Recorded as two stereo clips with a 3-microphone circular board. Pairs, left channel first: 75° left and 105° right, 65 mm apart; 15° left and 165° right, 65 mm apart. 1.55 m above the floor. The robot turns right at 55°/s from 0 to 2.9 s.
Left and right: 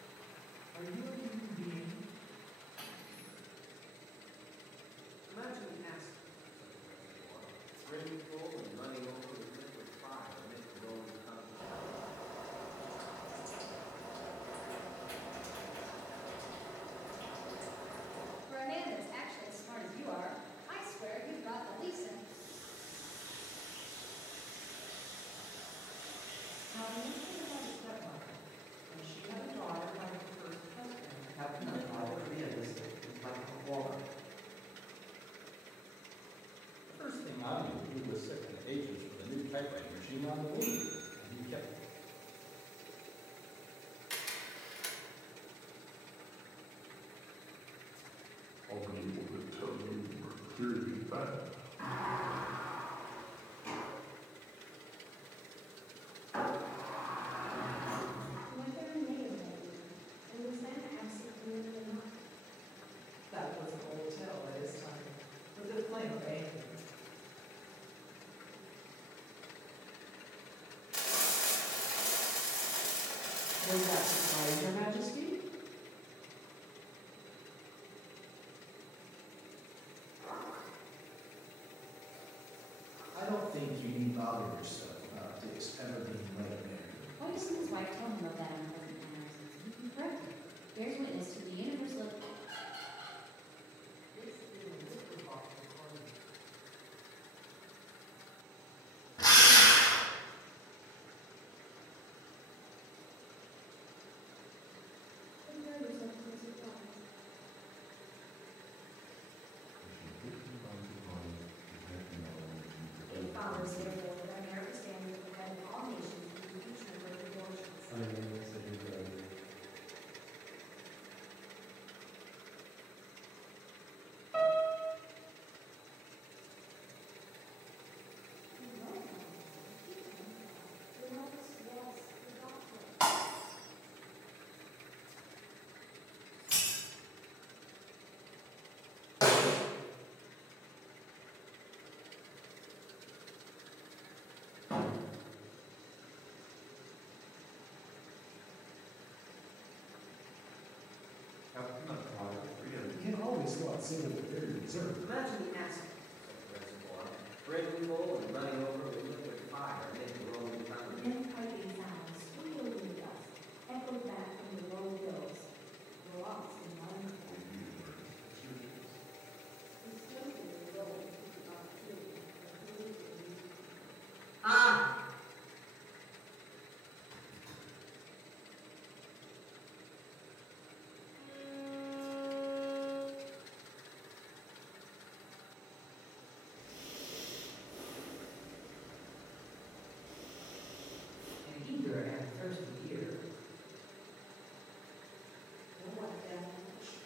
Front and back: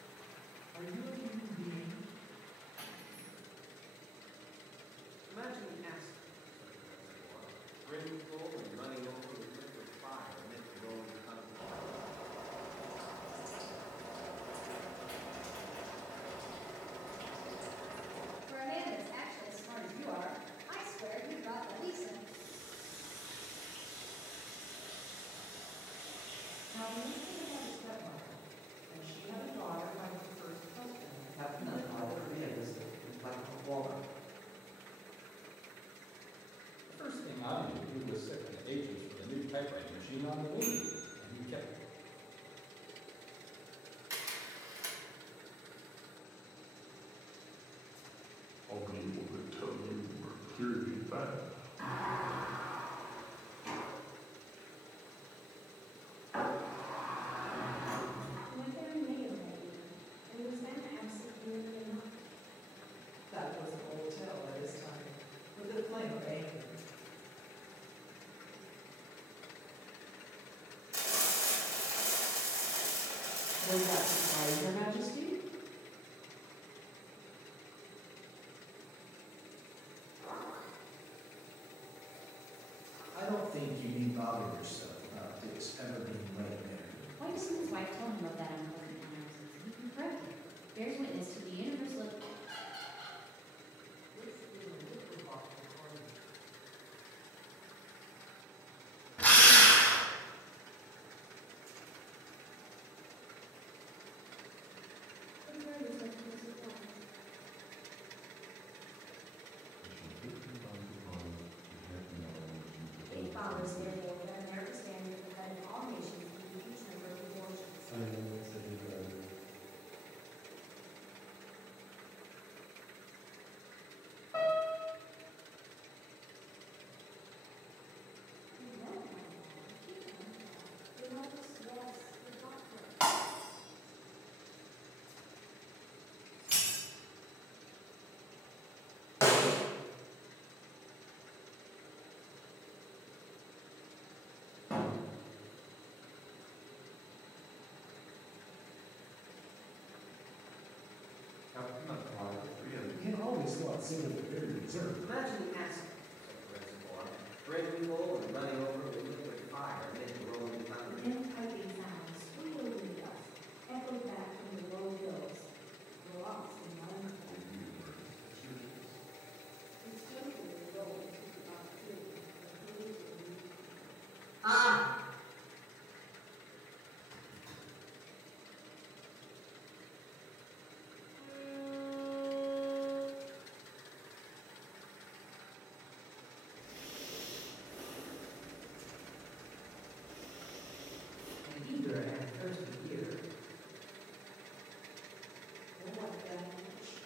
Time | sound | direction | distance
0.7 | a woman speaking | 100° left | 0.9 m
2.8 | cutlery clinking | straight behind | 1.2 m
5.3 | a man speaking | 120° left | 0.6 m
11.6 | boiling | 50° right | 1.4 m
18.5 | a woman speaking | 165° left | 0.7 m
22.3 | a running tap | 70° right | 1.4 m
26.7 | a woman speaking | 10° right | 1.3 m
31.4 | a man speaking | 5° right | 1.4 m
36.9 | a man speaking | 35° left | 0.5 m
40.6 | a bell | 115° right | 0.5 m
44.1 | a camera shutter | 160° left | 0.5 m
48.7 | a man speaking | 95° right | 0.6 m
51.8 | a sliding door | 110° left | 1.5 m
58.5 | a woman speaking | 45° right | 1.8 m
63.3 | a woman speaking | 10° right | 1.8 m
70.9 | frying | straight behind | 0.9 m
73.6 | a woman speaking | 40° left | 0.7 m
80.2 | a zipper | 30° right | 1.2 m
83.1 | a man speaking | 125° right | 0.8 m
87.2 | a woman speaking | 100° right | 0.9 m
92.2 | laughter | 70° right | 1.4 m
94.1 | a man speaking | 25° right | 1.6 m
99.2 | a drill | 85° left | 0.6 m
105.5 | a woman speaking | 135° left | 0.9 m
109.8 | a man speaking | 120° left | 0.9 m
113.1 | a woman speaking | 20° right | 1.6 m
117.9 | a man speaking | 50° right | 1.9 m
124.3 | a piano | 20° right | 0.7 m
128.6 | a woman speaking | 40° right | 1.6 m
130.9 | a woman speaking | 55° right | 1.4 m
133.0 | breaking glass | 135° right | 1.4 m
139.2 | a snare drum | 60° left | 0.6 m
144.7 | a thud | 70° left | 1.0 m
151.5 | a man speaking | 40° right | 0.7 m
152.9 | a man speaking | 160° left | 0.5 m
155.0 | a man speaking | 50° right | 1.0 m
160.9 | a woman speaking | 40° right | 1.6 m
167.2 | a man speaking | 145° right | 0.7 m
169.8 | a woman speaking | 45° right | 1.1 m
174.4 | a scream | 175° right | 0.6 m
177.0 | a zipper | 25° right | 1.8 m
181.2 | a violin | 120° right | 1.2 m
186.6 | breathing | 40° right | 0.8 m
191.4 | a man speaking | 15° right | 2.0 m
195.8 | a woman speaking | 30° right | 0.9 m